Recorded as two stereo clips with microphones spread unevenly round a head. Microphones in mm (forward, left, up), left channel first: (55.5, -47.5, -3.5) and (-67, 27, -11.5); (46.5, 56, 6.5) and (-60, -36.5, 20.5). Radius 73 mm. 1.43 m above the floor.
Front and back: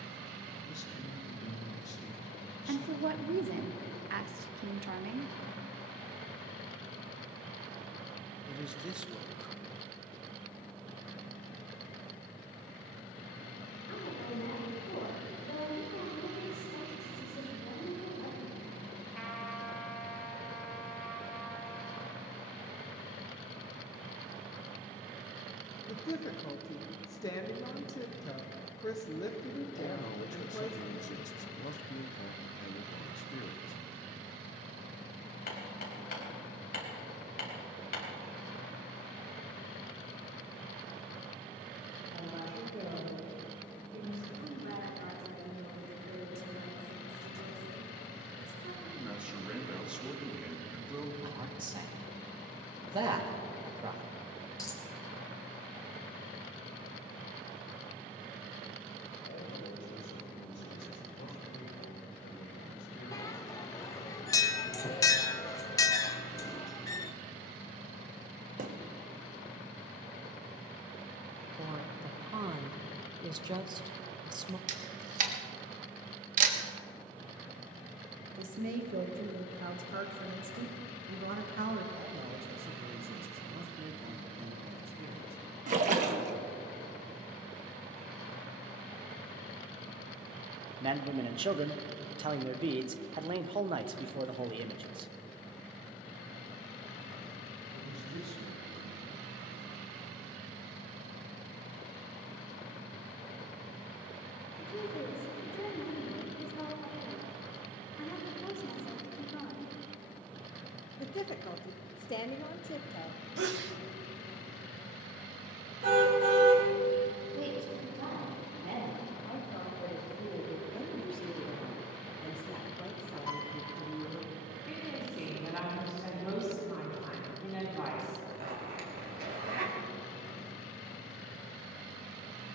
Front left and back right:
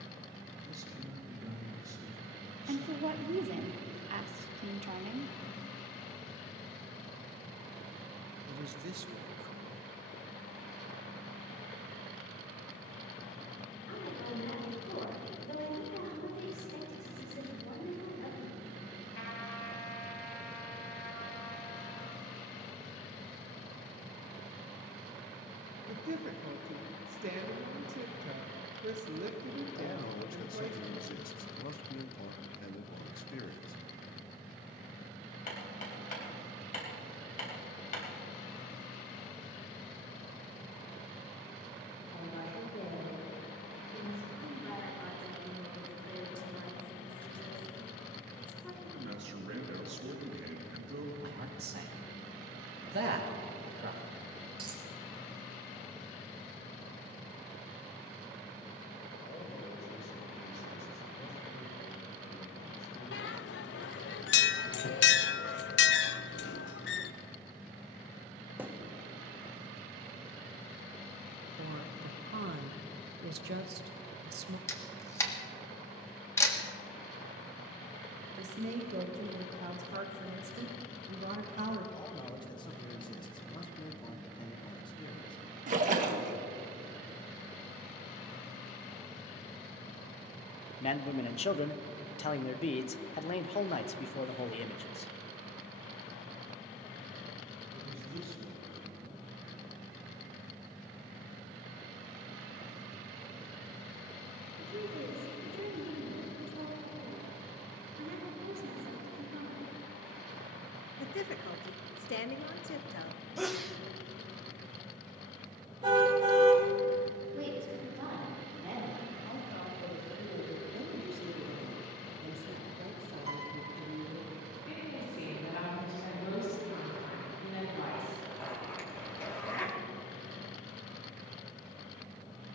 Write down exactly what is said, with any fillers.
And for what reason? Asked King Charming. It is this way, Queen. I have known that before, though I never wholly expected to see such wonderful weaponry. With difficulty, standing on tiptoe, Chris lifted it down. All knowledge that something exists must be encountered and upon experience. Unlike a railroad, you must find where are driving over the curves and lights of Mister Joseph. It's clever. Master Randall swore again and drove a hard second. That, right. All knowledge that something exists must be encountered and upon experience. For the pond is just a small. Dismay filled Julia Cloud's heart for an instant and brought her collar. All knowledge that something exists must be encountered and upon experience. Men, women, and children, telling their beads, had lain whole nights before the holy images. It is this way, Queen. The truth is, returning homeward is all uphill, and I will force myself to keep on. With difficulty, standing on tiptoe. Wait, you're done. When? I thought what a fool would don't understand it all, and sat quite silent with demure. It may seem that I have spent most of my time in advice.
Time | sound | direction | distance
0.7 | a man speaking | 70° right | 2 m
2.7 | a woman speaking | 175° left | 0.6 m
8.5 | a man speaking | 130° right | 0.8 m
13.9 | a woman speaking | 15° left | 5.5 m
19.1 | a trumpet | 55° left | 4 m
25.9 | a woman speaking | 100° right | 0.8 m
29.8 | a man speaking | 15° left | 0.7 m
35.5 | hammering | 5° right | 4 m
42.0 | a woman speaking | 90° left | 6.5 m
44.4 | a woman speaking | 120° left | 5 m
48.8 | a man speaking | 130° right | 2.5 m
51.2 | a man speaking | 150° right | 2 m
54.6 | a dropped coin | 90° right | 2.5 m
59.2 | a man speaking | 10° right | 5.5 m
63.1 | a bell | 40° left | 0.5 m
68.6 | a thud | 150° left | 1.0 m
71.6 | a woman speaking | 150° right | 0.9 m
74.7 | a camera shutter | 115° left | 1.4 m
78.3 | a woman speaking | straight behind | 1.0 m
82.0 | a man speaking | 100° left | 1.3 m
85.7 | a splash | 175° right | 1.4 m
90.8 | a man speaking | 90° left | 0.6 m
97.7 | a man speaking | 170° left | 1.6 m
104.6 | a woman speaking | 105° right | 4 m
111.0 | a woman speaking | 30° left | 0.6 m
113.4 | a sneeze | 130° left | 0.8 m
115.8 | a car horn | 160° left | 5 m
117.3 | a woman speaking | 145° left | 4.5 m
119.2 | a woman speaking | 25° left | 3 m
120.7 | a woman speaking | 110° right | 3 m
123.3 | a piano | 90° right | 2.5 m
124.7 | a woman speaking | 65° left | 3.5 m
128.2 | a zipper | 115° left | 2.5 m